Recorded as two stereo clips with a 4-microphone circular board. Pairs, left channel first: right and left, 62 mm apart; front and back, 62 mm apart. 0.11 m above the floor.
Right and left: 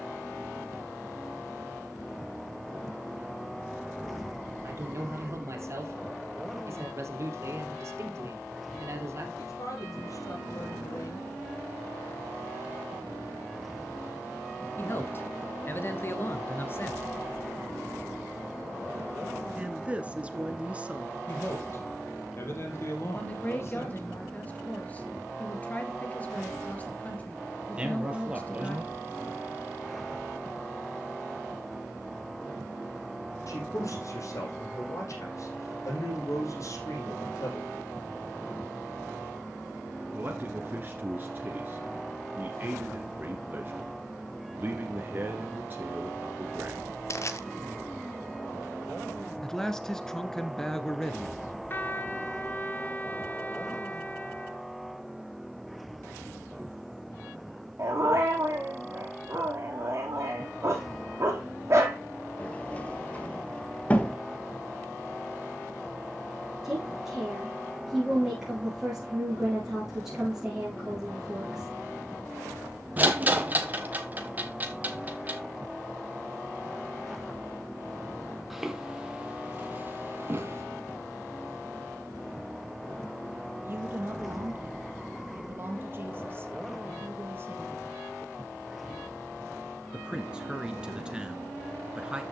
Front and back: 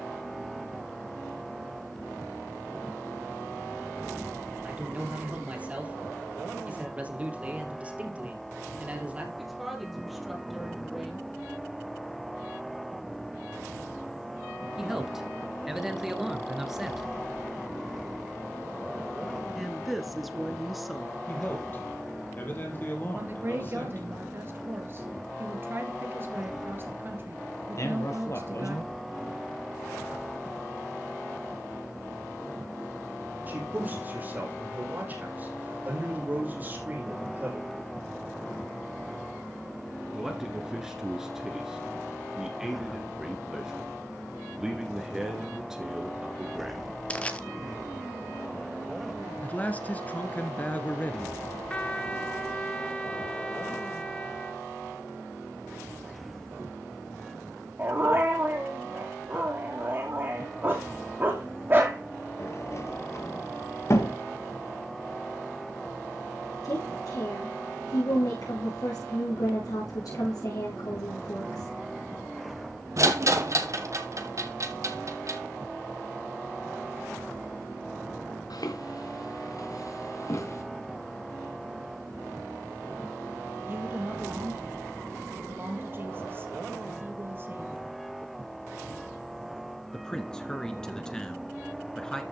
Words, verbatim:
I don't know how to help myself, he said resolutely and distinctly, and I laughed. Charlie stopped whispering. He helped, evidently alarmed and upset. And this is what he saw. He helped, evidently alarmed. On the gray gelding Marjot's course, he would try to pick his way across the country. Damn rough luck, wasn't it? She posts herself in her watch house, under the roses screen of the cupboard. Selecting a fish to his taste, he ate it in great pleasure, leaving the head and the tail upon the ground. At last his trunk and bag were ready. Take care. He will make of the first blue granitops which comes to hand cold and forks. You do not belong. You belong to Jesus. He will save you. The prince hurried to the town, but High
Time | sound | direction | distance
4.6 | a man speaking | 115° left | 2.5 m
9.4 | a woman speaking | 90° right | 2.5 m
14.8 | a man speaking | 95° right | 1.5 m
19.6 | a woman speaking | 95° left | 1.1 m
21.3 | a man speaking | 50° right | 3 m
23.1 | a woman speaking | 145° right | 2 m
27.8 | a man speaking | 20° left | 2.5 m
33.5 | a man speaking | 120° right | 4.5 m
40.1 | a man speaking | 105° left | 1.5 m
47.1 | crushing | 65° right | 0.8 m
49.4 | a man speaking | 15° right | 1.1 m
51.7 | a trumpet | 55° right | 1.2 m
57.8 | a dog barking | 130° left | 2.5 m
62.4 | a sliding door | 25° right | 1.0 m
66.6 | a woman speaking | 5° left | 5 m
73.0 | a rattle | 150° left | 1.1 m
78.5 | footsteps | 5° left | 1.3 m
83.6 | a woman speaking | 135° left | 2.5 m
89.9 | a man speaking | 55° left | 1.1 m